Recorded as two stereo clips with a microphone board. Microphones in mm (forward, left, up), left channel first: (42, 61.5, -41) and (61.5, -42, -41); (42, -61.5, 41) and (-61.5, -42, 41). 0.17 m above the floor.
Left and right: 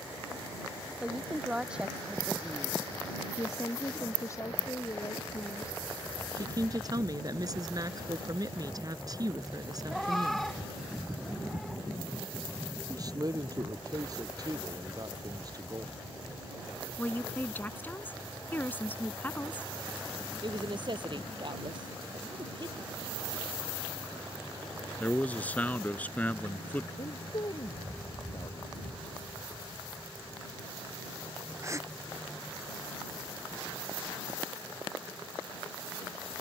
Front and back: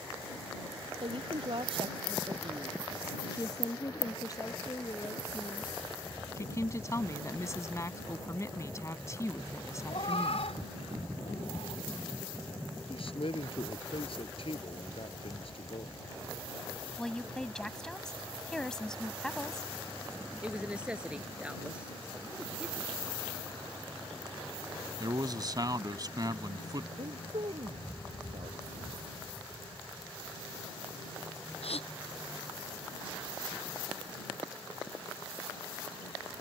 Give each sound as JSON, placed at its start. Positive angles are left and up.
{"t": 1.0, "sound": "a woman speaking", "azimuth_deg": -160}
{"t": 3.3, "sound": "a woman speaking", "azimuth_deg": 40}
{"t": 6.4, "sound": "a woman speaking", "azimuth_deg": -55}
{"t": 9.9, "sound": "a cat meowing", "azimuth_deg": 10}
{"t": 12.9, "sound": "a man speaking", "azimuth_deg": -30}
{"t": 17.0, "sound": "a woman speaking", "azimuth_deg": 65}
{"t": 20.4, "sound": "a woman speaking", "azimuth_deg": -110}
{"t": 25.0, "sound": "a man speaking", "azimuth_deg": 165}
{"t": 27.0, "sound": "a man speaking", "azimuth_deg": 145}
{"t": 31.6, "sound": "a gasp", "azimuth_deg": -20}